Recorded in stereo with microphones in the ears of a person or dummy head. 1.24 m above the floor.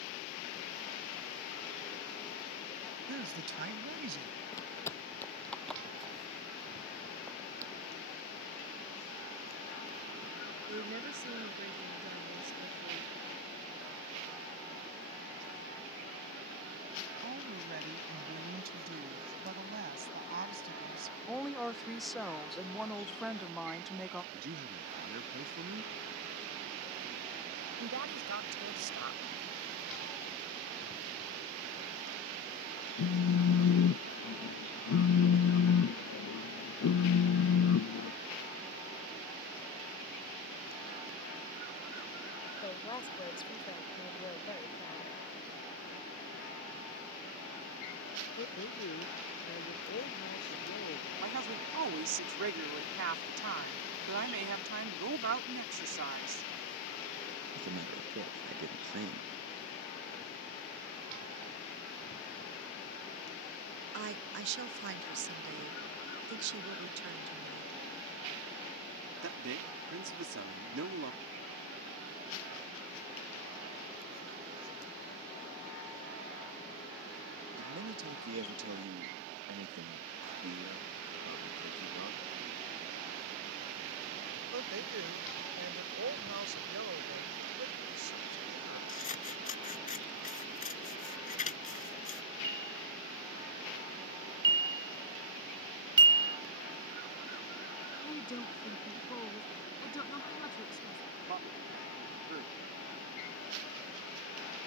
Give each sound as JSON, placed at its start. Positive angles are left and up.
{"t": 3.1, "sound": "a man speaking", "side_deg": -65}
{"t": 4.5, "sound": "footsteps", "side_deg": 15}
{"t": 10.7, "sound": "a woman speaking", "side_deg": -45}
{"t": 17.2, "sound": "a woman speaking", "side_deg": -55}
{"t": 21.3, "sound": "a woman speaking", "side_deg": 0}
{"t": 24.3, "sound": "a man speaking", "side_deg": -55}
{"t": 27.8, "sound": "a woman speaking", "side_deg": -85}
{"t": 33.0, "sound": "a phone buzzing", "side_deg": 65}
{"t": 42.6, "sound": "a woman speaking", "side_deg": 25}
{"t": 48.4, "sound": "a man speaking", "side_deg": 50}
{"t": 51.2, "sound": "a woman speaking", "side_deg": -65}
{"t": 57.5, "sound": "a man speaking", "side_deg": -60}
{"t": 63.9, "sound": "a woman speaking", "side_deg": -55}
{"t": 69.2, "sound": "a man speaking", "side_deg": -80}
{"t": 77.6, "sound": "a man speaking", "side_deg": -80}
{"t": 84.5, "sound": "a man speaking", "side_deg": -70}
{"t": 88.9, "sound": "scissors", "side_deg": 40}
{"t": 92.4, "sound": "a bell", "side_deg": -30}
{"t": 98.0, "sound": "a woman speaking", "side_deg": 20}
{"t": 101.1, "sound": "a man speaking", "side_deg": -45}